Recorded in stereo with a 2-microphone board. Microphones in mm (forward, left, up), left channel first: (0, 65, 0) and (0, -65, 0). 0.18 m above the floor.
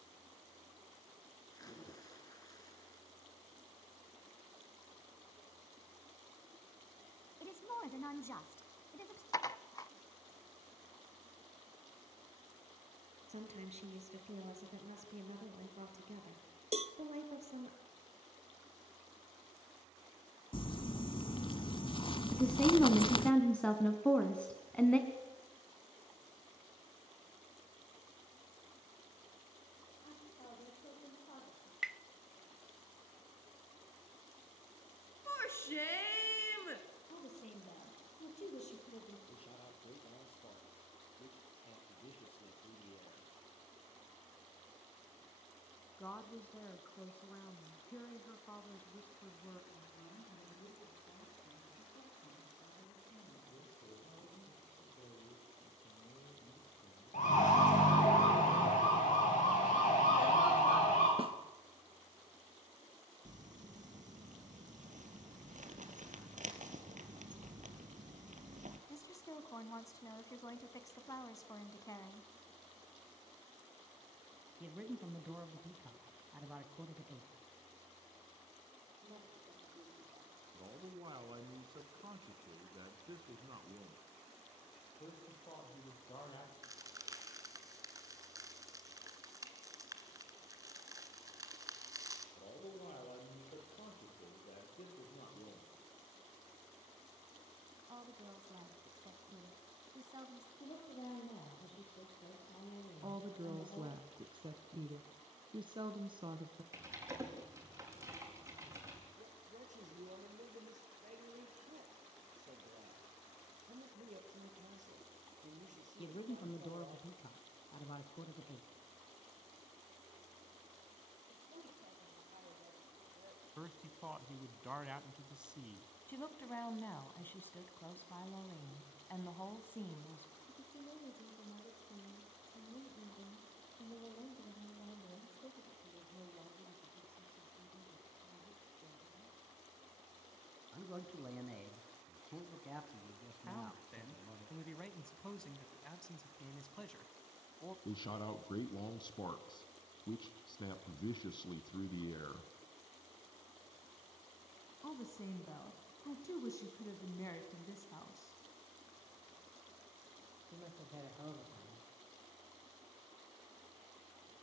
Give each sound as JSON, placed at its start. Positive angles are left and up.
{"t": 1.5, "sound": "a splash", "side_deg": 30, "distance_m": 2.5}
{"t": 7.4, "sound": "a woman speaking", "side_deg": 20, "distance_m": 1.4}
{"t": 9.3, "sound": "dishes clattering", "side_deg": 25, "distance_m": 0.7}
{"t": 13.3, "sound": "a woman speaking", "side_deg": -60, "distance_m": 4.0}
{"t": 16.7, "sound": "a cowbell", "side_deg": -55, "distance_m": 1.0}
{"t": 20.5, "sound": "crumpling", "side_deg": 40, "distance_m": 0.8}
{"t": 22.3, "sound": "a woman speaking", "side_deg": 10, "distance_m": 2.0}
{"t": 30.0, "sound": "a woman speaking", "side_deg": 45, "distance_m": 8.0}
{"t": 31.8, "sound": "tapping", "side_deg": -5, "distance_m": 0.6}
{"t": 35.2, "sound": "a shout", "side_deg": 20, "distance_m": 3.0}
{"t": 37.1, "sound": "a woman speaking", "side_deg": 60, "distance_m": 5.0}
{"t": 39.3, "sound": "a man speaking", "side_deg": 50, "distance_m": 4.0}
{"t": 46.0, "sound": "a woman speaking", "side_deg": 15, "distance_m": 1.4}
{"t": 49.7, "sound": "a woman speaking", "side_deg": 80, "distance_m": 7.5}
{"t": 53.5, "sound": "a man speaking", "side_deg": 60, "distance_m": 4.5}
{"t": 57.1, "sound": "a siren", "side_deg": 70, "distance_m": 8.0}
{"t": 61.2, "sound": "a snare drum", "side_deg": -45, "distance_m": 1.3}
{"t": 63.2, "sound": "crumpling", "side_deg": -75, "distance_m": 2.5}
{"t": 68.9, "sound": "a woman speaking", "side_deg": 25, "distance_m": 1.6}
{"t": 74.6, "sound": "a man speaking", "side_deg": -10, "distance_m": 1.6}
{"t": 79.0, "sound": "a woman speaking", "side_deg": -40, "distance_m": 7.0}
{"t": 80.5, "sound": "a man speaking", "side_deg": -35, "distance_m": 1.9}
{"t": 85.0, "sound": "a man speaking", "side_deg": 35, "distance_m": 5.0}
{"t": 86.6, "sound": "a crack", "side_deg": -25, "distance_m": 2.0}
{"t": 92.4, "sound": "a man speaking", "side_deg": 70, "distance_m": 6.5}
{"t": 97.9, "sound": "a woman speaking", "side_deg": -35, "distance_m": 1.8}
{"t": 100.6, "sound": "a woman speaking", "side_deg": 50, "distance_m": 5.0}
{"t": 103.0, "sound": "a woman speaking", "side_deg": -40, "distance_m": 1.3}
{"t": 106.7, "sound": "typing on a keyboard", "side_deg": -20, "distance_m": 7.5}
{"t": 109.2, "sound": "a man speaking", "side_deg": -70, "distance_m": 4.0}
{"t": 116.0, "sound": "a man speaking", "side_deg": 45, "distance_m": 1.6}
{"t": 121.3, "sound": "a woman speaking", "side_deg": -80, "distance_m": 6.0}
{"t": 123.6, "sound": "a man speaking", "side_deg": -5, "distance_m": 1.0}
{"t": 126.1, "sound": "a woman speaking", "side_deg": 15, "distance_m": 1.6}
{"t": 130.5, "sound": "a woman speaking", "side_deg": 25, "distance_m": 4.5}
{"t": 135.8, "sound": "a woman speaking", "side_deg": -20, "distance_m": 4.0}
{"t": 140.7, "sound": "a man speaking", "side_deg": -5, "distance_m": 1.7}
{"t": 143.5, "sound": "a man speaking", "side_deg": 5, "distance_m": 1.2}
{"t": 147.8, "sound": "a man speaking", "side_deg": 35, "distance_m": 1.2}
{"t": 154.8, "sound": "a woman speaking", "side_deg": 25, "distance_m": 1.8}
{"t": 160.5, "sound": "a man speaking", "side_deg": -20, "distance_m": 4.0}